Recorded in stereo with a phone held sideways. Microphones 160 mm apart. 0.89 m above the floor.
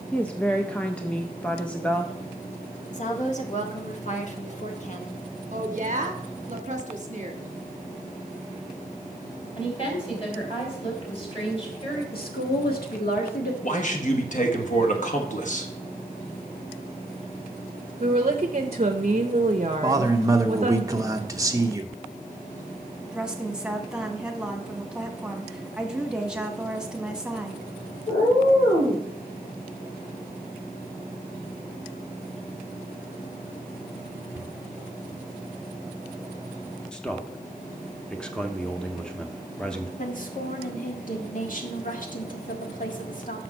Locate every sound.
0.1 s a woman speaking: 10° left (ahead or behind), 0.5 m
2.9 s a woman speaking: 50° left (ahead or behind), 1.3 m
5.5 s a woman speaking: 50° right (ahead or behind), 1.4 m
9.6 s a woman speaking: 35° left (ahead or behind), 4 m
12.1 s a woman speaking: 70° left (ahead or behind), 1.8 m
13.6 s a man speaking: 55° left (ahead or behind), 1.3 m
18.0 s a woman speaking: 45° right (ahead or behind), 0.7 m
19.8 s a man speaking: 20° right (ahead or behind), 0.8 m
23.1 s a woman speaking: 5° right (ahead or behind), 1.3 m
28.1 s a cat meowing: 75° left (ahead or behind), 5.5 m
34.3 s a cupboard door: 10° right (ahead or behind), 1.6 m
36.9 s a man speaking: 5° left (ahead or behind), 0.9 m
40.0 s a woman speaking: 55° left (ahead or behind), 1.5 m